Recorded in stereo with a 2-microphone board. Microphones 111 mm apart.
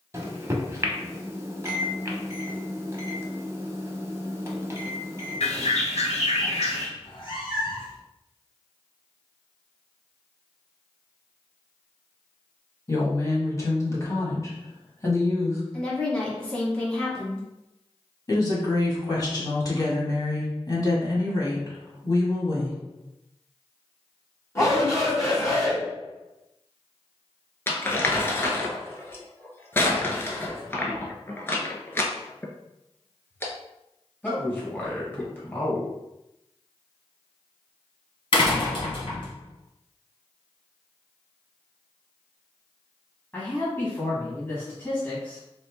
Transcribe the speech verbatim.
The old man returned to the cottage, and the youth... And every night the same thing happened. It is a grave question altogether, Mary, and at any rate, we will wait. That was why I put them out. I have before me the statistics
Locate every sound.
0.1 s a microwave: 25° right (ahead or behind), 0.8 m
5.4 s a bird: 80° left, 1.1 m
7.0 s a cat meowing: 50° left (ahead or behind), 1.3 m
12.9 s a woman speaking: 30° left (ahead or behind), 1.2 m
15.7 s a woman speaking: 10° left (ahead or behind), 1.5 m
18.3 s a woman speaking: 35° left (ahead or behind), 1.5 m
24.6 s a shout: 30° left (ahead or behind), 1.8 m
27.7 s crumpling: 20° left (ahead or behind), 0.8 m
34.2 s a man speaking: 15° left (ahead or behind), 1.8 m
38.3 s a door slam: 50° left (ahead or behind), 1.6 m
43.3 s a man speaking: 20° left (ahead or behind), 1.3 m